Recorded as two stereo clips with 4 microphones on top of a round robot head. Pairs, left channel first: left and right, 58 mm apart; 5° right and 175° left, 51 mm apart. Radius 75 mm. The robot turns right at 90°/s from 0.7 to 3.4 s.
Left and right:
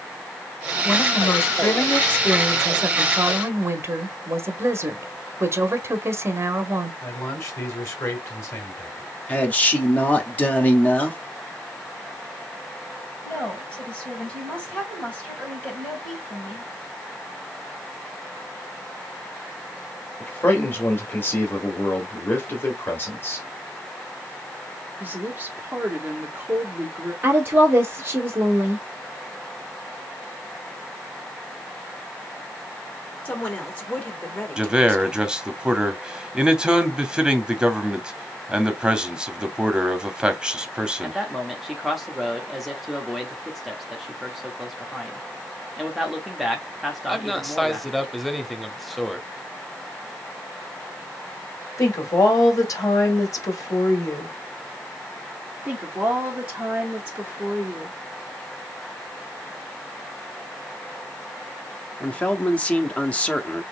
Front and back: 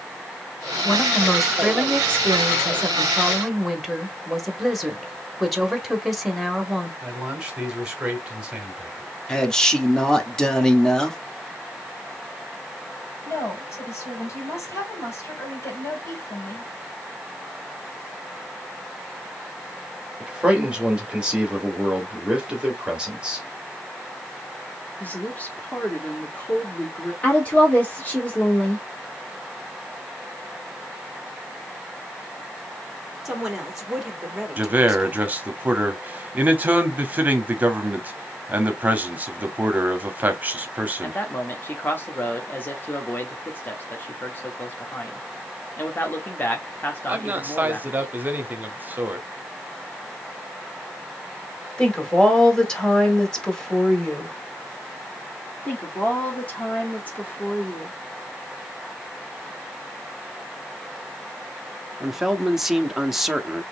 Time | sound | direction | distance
0.8 | a woman speaking | 35° left | 1.0 m
7.0 | a man speaking | 105° left | 1.9 m
9.3 | a man speaking | 60° left | 1.1 m
13.2 | a woman speaking | 20° left | 2 m
20.2 | a man speaking | 115° left | 1.7 m
25.0 | a woman speaking | 45° right | 1.1 m
27.2 | a woman speaking | 55° right | 1.1 m
33.2 | a woman speaking | 105° left | 1.5 m
34.6 | a man speaking | 155° right | 0.9 m
41.0 | a man speaking | 5° right | 1.0 m
47.1 | a man speaking | straight behind | 0.8 m
51.8 | a woman speaking | 65° left | 2 m
55.6 | a woman speaking | 35° right | 1.5 m
62.0 | a man speaking | 105° left | 0.8 m